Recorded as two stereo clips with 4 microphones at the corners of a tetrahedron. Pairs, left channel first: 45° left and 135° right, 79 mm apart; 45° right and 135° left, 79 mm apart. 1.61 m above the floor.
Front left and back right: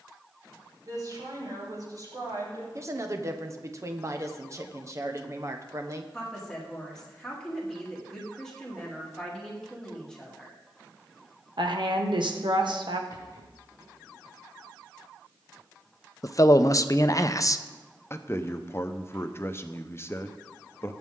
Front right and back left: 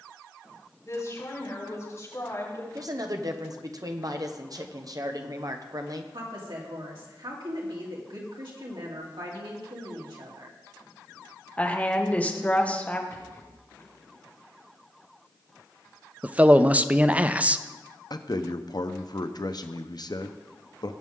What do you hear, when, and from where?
0.8 s a woman speaking: 100° right, 7 m
2.8 s a woman speaking: 175° left, 1.2 m
6.1 s a woman speaking: 125° left, 3 m
11.6 s a woman speaking: 115° right, 1.5 m
13.1 s a rattle: 105° right, 4 m
16.2 s a man speaking: 70° left, 0.6 m
18.1 s a man speaking: 15° right, 0.8 m